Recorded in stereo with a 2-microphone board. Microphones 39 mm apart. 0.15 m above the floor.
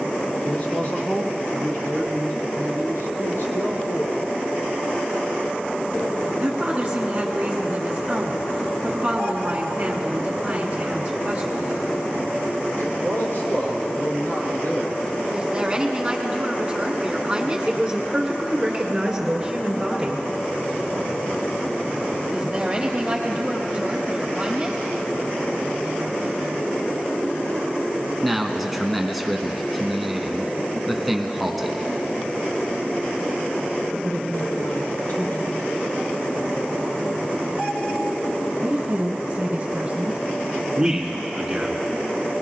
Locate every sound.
0.4 s a man speaking: 30° left (ahead or behind), 1.9 m; by 4.3 s 65° left (ahead or behind), 2.5 m
6.4 s a woman speaking: 20° right (ahead or behind), 1.3 m
12.8 s a man speaking: 60° left (ahead or behind), 4.5 m
15.3 s a woman speaking: 20° right (ahead or behind), 1.2 m
17.7 s a woman speaking: 15° right (ahead or behind), 1.8 m
22.3 s a woman speaking: 15° right (ahead or behind), 3 m
28.2 s a man speaking: centre (ahead or behind), 1.1 m
33.9 s a man speaking: 55° left (ahead or behind), 4.5 m
38.6 s a woman speaking: 35° right (ahead or behind), 1.5 m
40.8 s a man speaking: 15° right (ahead or behind), 1.4 m